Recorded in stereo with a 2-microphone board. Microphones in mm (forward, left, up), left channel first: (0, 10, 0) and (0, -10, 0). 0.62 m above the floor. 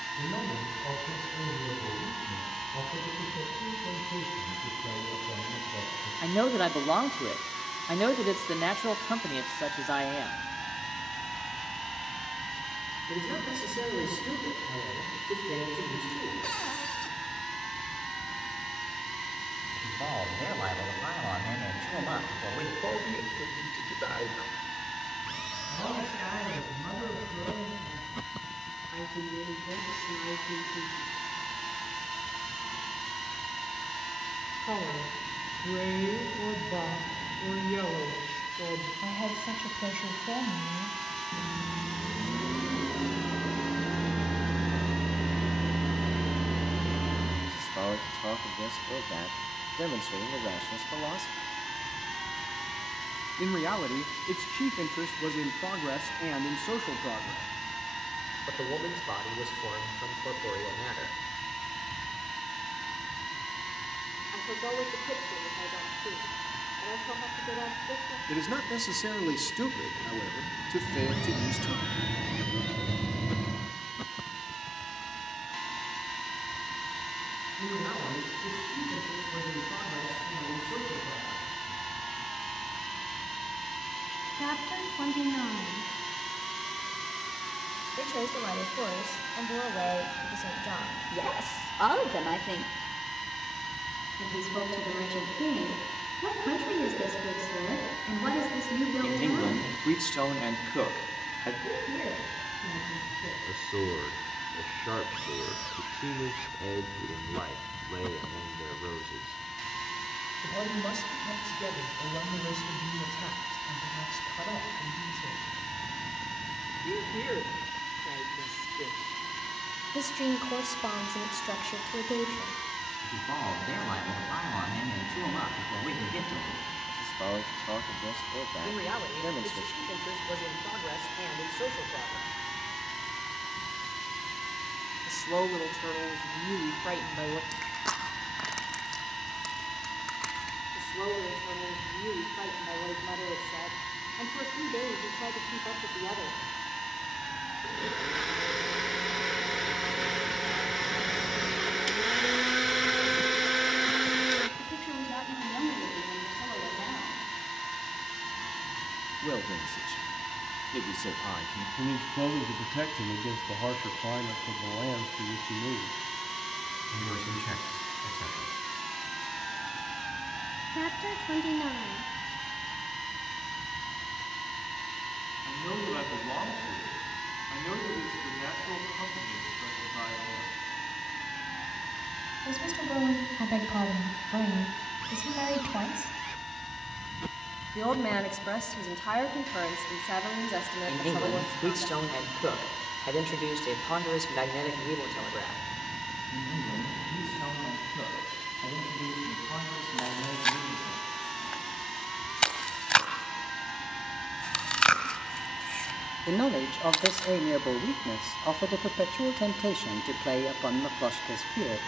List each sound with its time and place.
0.2 s a man speaking: 70° left (ahead or behind), 3 m; by 6.1 s 65° left (ahead or behind), 6.5 m
6.2 s a man speaking: 10° left (ahead or behind), 0.6 m
13.1 s a man speaking: 30° right (ahead or behind), 9.5 m
16.4 s a cupboard door: 80° left, 1.5 m
19.8 s a man speaking: 25° right (ahead or behind), 3.5 m
22.8 s a man speaking: 50° left (ahead or behind), 2.5 m
25.7 s a man speaking: 50° right (ahead or behind), 7.5 m
28.9 s a woman speaking: 75° left (ahead or behind), 7.5 m
34.6 s a woman speaking: 40° left (ahead or behind), 2.5 m
39.0 s a woman speaking: 65° right (ahead or behind), 2.5 m
41.3 s a microwave: 10° left (ahead or behind), 7.5 m
47.4 s a man speaking: 15° right (ahead or behind), 0.6 m
53.4 s a man speaking: 40° left (ahead or behind), 0.7 m
58.5 s a man speaking: 50° right (ahead or behind), 1.5 m
64.3 s a woman speaking: 50° left (ahead or behind), 1.4 m
68.3 s a man speaking: 5° left (ahead or behind), 1.3 m
70.8 s a phone ringing: 55° left (ahead or behind), 7.5 m
77.6 s a man speaking: 45° right (ahead or behind), 6.5 m
84.4 s a woman speaking: 60° left (ahead or behind), 3.5 m
88.0 s a woman speaking: 20° left (ahead or behind), 3 m
91.1 s a woman speaking: 5° left (ahead or behind), 0.9 m
94.2 s a woman speaking: 15° right (ahead or behind), 7 m
99.0 s a man speaking: 50° left (ahead or behind), 1.4 m
101.6 s a woman speaking: 50° right (ahead or behind), 9.5 m
103.5 s a man speaking: 60° right (ahead or behind), 1.1 m
110.4 s a woman speaking: 50° left (ahead or behind), 3 m
116.8 s a woman speaking: 30° left (ahead or behind), 1.1 m
119.9 s a woman speaking: 20° left (ahead or behind), 1.1 m
123.0 s a man speaking: 80° left, 5 m
126.9 s a man speaking: 30° left (ahead or behind), 0.6 m
128.6 s a man speaking: 5° left (ahead or behind), 2.5 m
135.1 s a woman speaking: 5° right (ahead or behind), 0.7 m
137.5 s crushing: 25° left (ahead or behind), 4.5 m
140.8 s a woman speaking: 35° right (ahead or behind), 1.6 m
147.6 s a blender: 5° left (ahead or behind), 1.2 m
154.6 s a woman speaking: 80° left, 5 m
159.2 s a man speaking: 30° left (ahead or behind), 1.0 m
161.8 s a man speaking: 45° right (ahead or behind), 0.9 m
166.9 s a man speaking: 70° left (ahead or behind), 3.5 m
170.8 s a woman speaking: 5° right (ahead or behind), 0.9 m
175.4 s a man speaking: 80° left, 4.5 m
182.4 s a woman speaking: 60° right (ahead or behind), 2.5 m
187.8 s a woman speaking: 45° left (ahead or behind), 1.5 m
190.9 s a man speaking: 25° left (ahead or behind), 2.0 m
196.3 s a man speaking: 30° left (ahead or behind), 5 m
200.0 s chewing: 50° left (ahead or behind), 2.5 m
206.3 s a man speaking: 30° right (ahead or behind), 0.7 m